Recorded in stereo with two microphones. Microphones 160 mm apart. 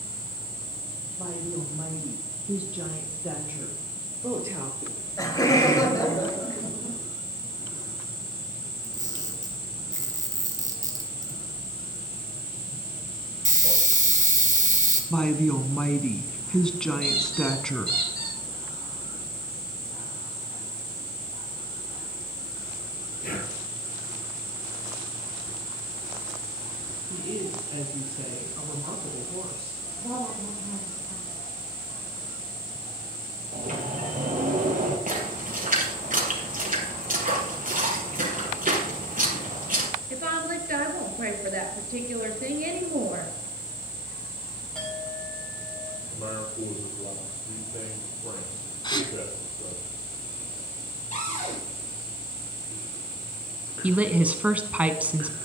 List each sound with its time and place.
1.2 s a woman speaking: 5° right (ahead or behind), 6.5 m; by 4.7 s 20° right (ahead or behind), 3 m
4.8 s laughter: 20° left (ahead or behind), 3 m
8.8 s a camera shutter: 55° right (ahead or behind), 2.5 m
15.1 s a woman speaking: 5° left (ahead or behind), 1.2 m
17.0 s a squeak: 75° right (ahead or behind), 4.5 m
23.2 s breathing: 65° left (ahead or behind), 2 m
27.1 s a woman speaking: 35° right (ahead or behind), 1.9 m
30.0 s a woman speaking: 5° right (ahead or behind), 3.5 m
33.5 s a sliding door: 55° right (ahead or behind), 3.5 m
35.1 s a splash: 60° right (ahead or behind), 4.5 m
40.1 s a woman speaking: 60° right (ahead or behind), 2.5 m
44.8 s a clink: 5° left (ahead or behind), 6 m
46.1 s a man speaking: 35° left (ahead or behind), 8.5 m
48.8 s a gasp: 30° left (ahead or behind), 1.3 m
51.1 s a cupboard door: 50° left (ahead or behind), 4.5 m
53.8 s a woman speaking: 10° right (ahead or behind), 1.0 m